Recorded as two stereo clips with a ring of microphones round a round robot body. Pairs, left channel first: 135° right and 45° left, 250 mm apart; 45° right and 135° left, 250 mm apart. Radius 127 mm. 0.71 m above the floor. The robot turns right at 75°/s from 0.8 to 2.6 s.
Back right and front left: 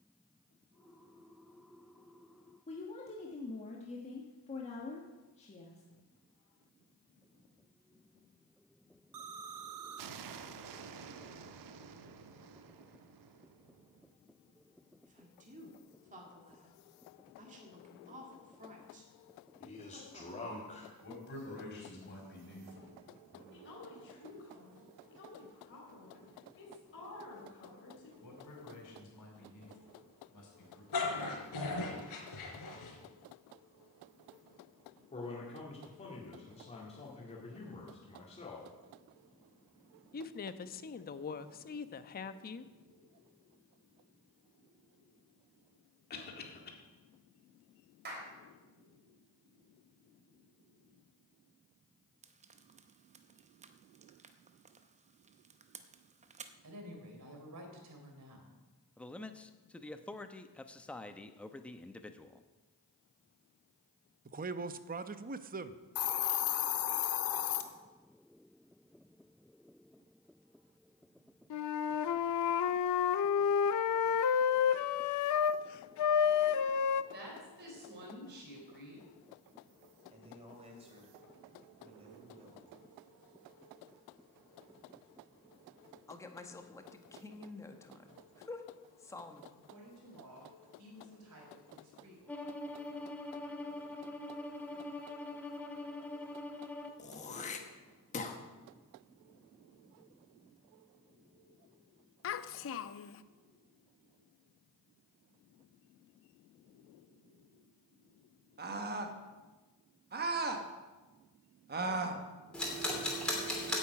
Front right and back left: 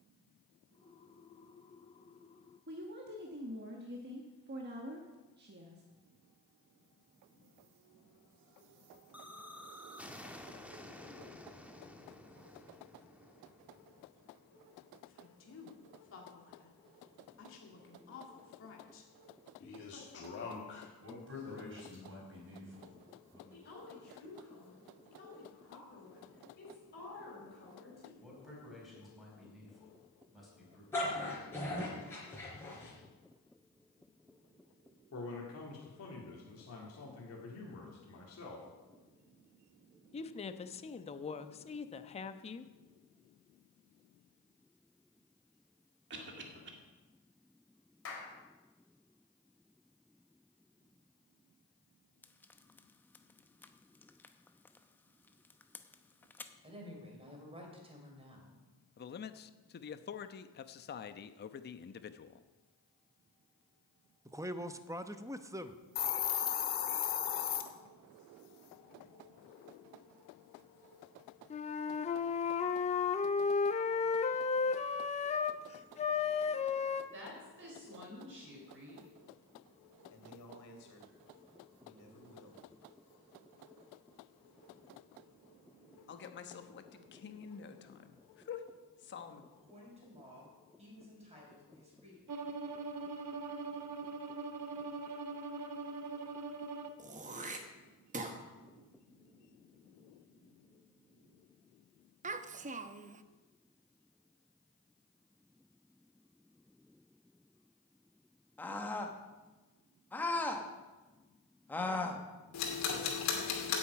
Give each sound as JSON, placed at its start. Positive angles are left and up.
{"t": 2.7, "sound": "a woman speaking", "azimuth_deg": 170, "distance_m": 1.3}
{"t": 9.1, "sound": "an explosion", "azimuth_deg": 50, "distance_m": 0.7}
{"t": 15.1, "sound": "a woman speaking", "azimuth_deg": -15, "distance_m": 1.9}
{"t": 19.6, "sound": "a man speaking", "azimuth_deg": -80, "distance_m": 1.9}
{"t": 21.0, "sound": "a man speaking", "azimuth_deg": 175, "distance_m": 5.0}
{"t": 23.5, "sound": "a woman speaking", "azimuth_deg": -95, "distance_m": 3.5}
{"t": 28.2, "sound": "a man speaking", "azimuth_deg": -135, "distance_m": 5.0}
{"t": 30.9, "sound": "a dog barking", "azimuth_deg": -125, "distance_m": 4.0}
{"t": 35.1, "sound": "a man speaking", "azimuth_deg": -70, "distance_m": 2.0}
{"t": 40.1, "sound": "a woman speaking", "azimuth_deg": -100, "distance_m": 0.6}
{"t": 46.1, "sound": "a cough", "azimuth_deg": 175, "distance_m": 2.0}
{"t": 48.0, "sound": "a clap", "azimuth_deg": -5, "distance_m": 3.0}
{"t": 52.2, "sound": "frying", "azimuth_deg": 30, "distance_m": 0.7}
{"t": 56.6, "sound": "a woman speaking", "azimuth_deg": 65, "distance_m": 2.5}
{"t": 59.0, "sound": "a man speaking", "azimuth_deg": -55, "distance_m": 0.6}
{"t": 64.2, "sound": "a man speaking", "azimuth_deg": 65, "distance_m": 0.6}
{"t": 66.0, "sound": "a hiss", "azimuth_deg": -100, "distance_m": 1.1}
{"t": 71.5, "sound": "a flute", "azimuth_deg": -110, "distance_m": 0.5}
{"t": 77.1, "sound": "a woman speaking", "azimuth_deg": 95, "distance_m": 4.0}
{"t": 80.1, "sound": "a man speaking", "azimuth_deg": -20, "distance_m": 2.5}
{"t": 86.1, "sound": "a woman speaking", "azimuth_deg": -60, "distance_m": 1.0}
{"t": 89.5, "sound": "a woman speaking", "azimuth_deg": 70, "distance_m": 5.0}
{"t": 92.3, "sound": "a violin", "azimuth_deg": 140, "distance_m": 1.0}
{"t": 97.0, "sound": "throat clearing", "azimuth_deg": 180, "distance_m": 1.1}
{"t": 102.2, "sound": "a child speaking", "azimuth_deg": -165, "distance_m": 0.7}
{"t": 108.6, "sound": "a scream", "azimuth_deg": 35, "distance_m": 1.2}
{"t": 112.5, "sound": "ticking", "azimuth_deg": -50, "distance_m": 2.5}